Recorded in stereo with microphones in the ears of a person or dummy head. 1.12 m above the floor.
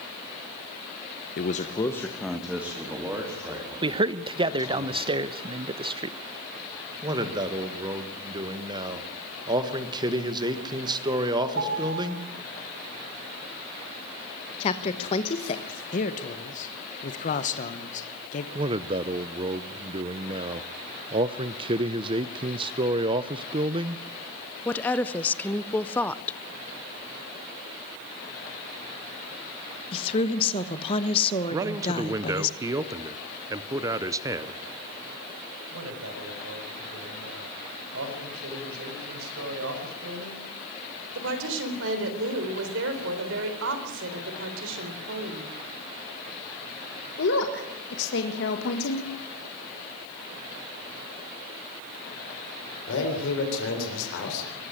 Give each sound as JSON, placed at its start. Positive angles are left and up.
{"t": 1.4, "sound": "a man speaking", "side_deg": 50, "distance_m": 0.9}
{"t": 3.8, "sound": "a man speaking", "side_deg": -25, "distance_m": 0.7}
{"t": 7.0, "sound": "a man speaking", "side_deg": -25, "distance_m": 1.4}
{"t": 11.6, "sound": "a piano", "side_deg": -75, "distance_m": 7.5}
{"t": 14.6, "sound": "a woman speaking", "side_deg": 30, "distance_m": 0.9}
{"t": 15.9, "sound": "a man speaking", "side_deg": 40, "distance_m": 1.2}
{"t": 18.6, "sound": "a man speaking", "side_deg": -30, "distance_m": 0.6}
{"t": 24.6, "sound": "a woman speaking", "side_deg": 10, "distance_m": 0.7}
{"t": 29.9, "sound": "a woman speaking", "side_deg": 30, "distance_m": 1.0}
{"t": 31.5, "sound": "a man speaking", "side_deg": -20, "distance_m": 0.8}
{"t": 35.7, "sound": "a man speaking", "side_deg": -80, "distance_m": 5.5}
{"t": 41.1, "sound": "a woman speaking", "side_deg": -75, "distance_m": 4.0}
{"t": 47.2, "sound": "a woman speaking", "side_deg": 60, "distance_m": 1.6}
{"t": 52.9, "sound": "a man speaking", "side_deg": 70, "distance_m": 4.0}